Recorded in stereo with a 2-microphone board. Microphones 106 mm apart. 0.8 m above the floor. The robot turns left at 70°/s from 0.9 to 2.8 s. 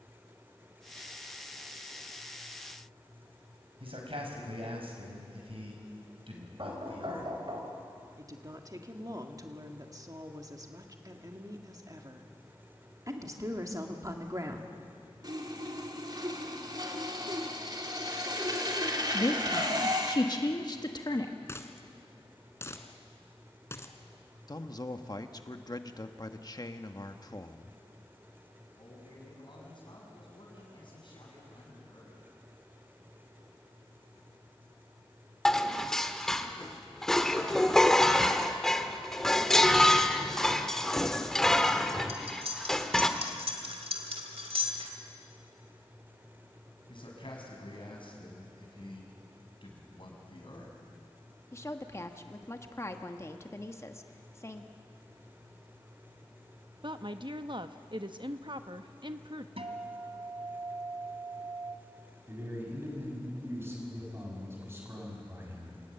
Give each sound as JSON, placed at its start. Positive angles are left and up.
{"t": 3.8, "sound": "a man speaking", "side_deg": -60, "distance_m": 5.0}
{"t": 6.6, "sound": "knocking", "side_deg": -45, "distance_m": 3.5}
{"t": 8.2, "sound": "a woman speaking", "side_deg": -35, "distance_m": 1.8}
{"t": 13.1, "sound": "a woman speaking", "side_deg": -30, "distance_m": 2.0}
{"t": 15.2, "sound": "sawing", "side_deg": -40, "distance_m": 2.0}
{"t": 19.1, "sound": "a woman speaking", "side_deg": 40, "distance_m": 1.5}
{"t": 21.5, "sound": "a dropped coin", "side_deg": 25, "distance_m": 1.5}
{"t": 24.5, "sound": "a man speaking", "side_deg": 40, "distance_m": 1.2}
{"t": 28.8, "sound": "a man speaking", "side_deg": 50, "distance_m": 7.5}
{"t": 35.5, "sound": "dishes clattering", "side_deg": 5, "distance_m": 1.3}
{"t": 42.1, "sound": "cutlery clinking", "side_deg": -70, "distance_m": 2.5}
{"t": 46.9, "sound": "a man speaking", "side_deg": 55, "distance_m": 5.0}
{"t": 51.5, "sound": "a woman speaking", "side_deg": 25, "distance_m": 1.2}
{"t": 56.8, "sound": "a woman speaking", "side_deg": -50, "distance_m": 0.9}
{"t": 59.6, "sound": "a guitar", "side_deg": -70, "distance_m": 1.9}
{"t": 62.3, "sound": "a man speaking", "side_deg": -25, "distance_m": 6.5}